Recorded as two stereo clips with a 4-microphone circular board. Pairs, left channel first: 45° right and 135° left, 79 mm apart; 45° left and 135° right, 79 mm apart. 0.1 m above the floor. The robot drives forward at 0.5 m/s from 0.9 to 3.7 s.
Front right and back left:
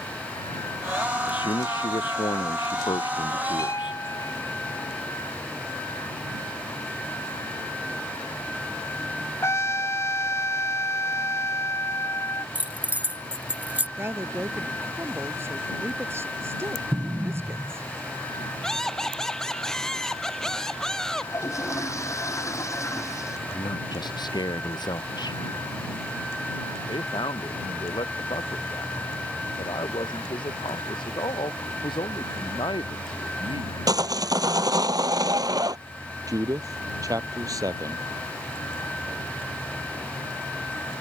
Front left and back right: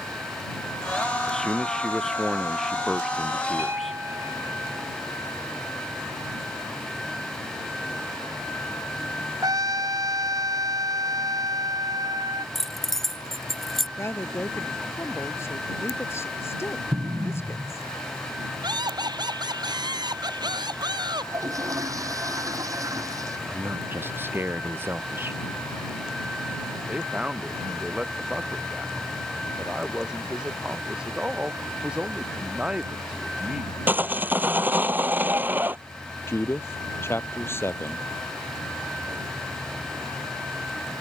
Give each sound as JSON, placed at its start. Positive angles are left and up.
{"t": 1.3, "sound": "a man speaking", "azimuth_deg": -35}
{"t": 3.6, "sound": "a piano", "azimuth_deg": -85}
{"t": 9.4, "sound": "a trumpet", "azimuth_deg": -100}
{"t": 12.6, "sound": "keys jangling", "azimuth_deg": 125}
{"t": 14.0, "sound": "a woman speaking", "azimuth_deg": 90}
{"t": 16.9, "sound": "an explosion", "azimuth_deg": 175}
{"t": 18.6, "sound": "laughter", "azimuth_deg": -125}
{"t": 21.2, "sound": "a toilet flushing", "azimuth_deg": -95}
{"t": 23.5, "sound": "a man speaking", "azimuth_deg": -70}
{"t": 26.9, "sound": "a man speaking", "azimuth_deg": -55}
{"t": 33.9, "sound": "sawing", "azimuth_deg": 165}
{"t": 36.3, "sound": "a man speaking", "azimuth_deg": 100}